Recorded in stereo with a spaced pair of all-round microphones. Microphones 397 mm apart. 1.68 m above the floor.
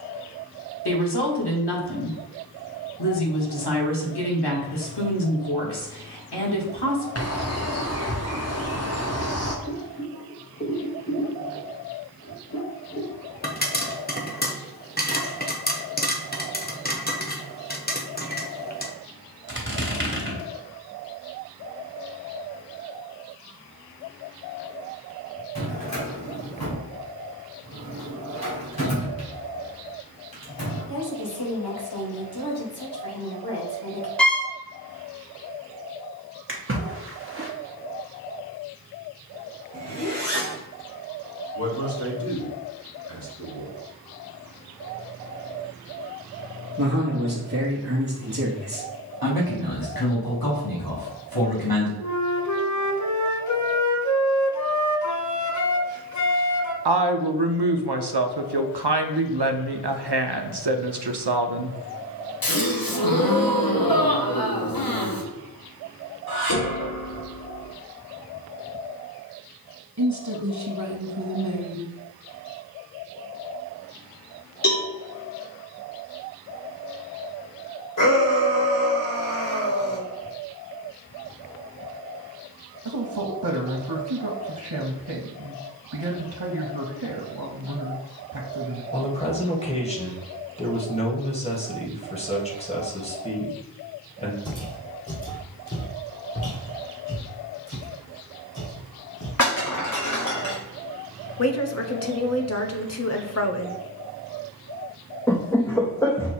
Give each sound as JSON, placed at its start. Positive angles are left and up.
{"t": 0.8, "sound": "a woman speaking", "side_deg": 80, "distance_m": 1.4}
{"t": 7.2, "sound": "a bird", "side_deg": 40, "distance_m": 0.7}
{"t": 9.7, "sound": "boiling", "side_deg": 30, "distance_m": 1.7}
{"t": 13.4, "sound": "a pop", "side_deg": 25, "distance_m": 0.7}
{"t": 19.5, "sound": "a squeak", "side_deg": -30, "distance_m": 1.4}
{"t": 25.6, "sound": "a drawer", "side_deg": 60, "distance_m": 2.5}
{"t": 30.9, "sound": "a woman speaking", "side_deg": 75, "distance_m": 1.7}
{"t": 34.2, "sound": "a violin", "side_deg": 5, "distance_m": 0.5}
{"t": 36.5, "sound": "a splash", "side_deg": -30, "distance_m": 1.0}
{"t": 39.7, "sound": "a zipper", "side_deg": 80, "distance_m": 2.5}
{"t": 41.5, "sound": "a man speaking", "side_deg": 80, "distance_m": 2.0}
{"t": 46.8, "sound": "a man speaking", "side_deg": -40, "distance_m": 0.9}
{"t": 49.2, "sound": "a man speaking", "side_deg": 60, "distance_m": 1.9}
{"t": 52.0, "sound": "a flute", "side_deg": 45, "distance_m": 0.6}
{"t": 56.9, "sound": "a woman speaking", "side_deg": -80, "distance_m": 0.6}
{"t": 62.4, "sound": "a gasp", "side_deg": 60, "distance_m": 0.7}
{"t": 66.3, "sound": "dishes clattering", "side_deg": 65, "distance_m": 1.9}
{"t": 70.0, "sound": "a woman speaking", "side_deg": -45, "distance_m": 0.9}
{"t": 74.6, "sound": "a cowbell", "side_deg": 60, "distance_m": 2.5}
{"t": 78.0, "sound": "a shout", "side_deg": 55, "distance_m": 1.4}
{"t": 82.8, "sound": "a man speaking", "side_deg": -60, "distance_m": 0.8}
{"t": 88.9, "sound": "a man speaking", "side_deg": 15, "distance_m": 1.2}
{"t": 94.5, "sound": "footsteps", "side_deg": 10, "distance_m": 1.8}
{"t": 99.4, "sound": "breaking glass", "side_deg": 60, "distance_m": 2.0}
{"t": 101.4, "sound": "a woman speaking", "side_deg": 40, "distance_m": 0.6}
{"t": 105.3, "sound": "laughter", "side_deg": 5, "distance_m": 0.6}